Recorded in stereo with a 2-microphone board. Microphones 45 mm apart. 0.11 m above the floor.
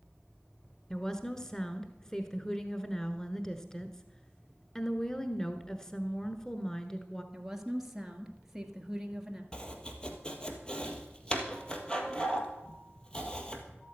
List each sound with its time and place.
0.9 s a woman speaking: 10° left (ahead or behind), 1.1 m
7.3 s a woman speaking: 10° right (ahead or behind), 1.6 m
9.5 s chopping: 15° left (ahead or behind), 1.7 m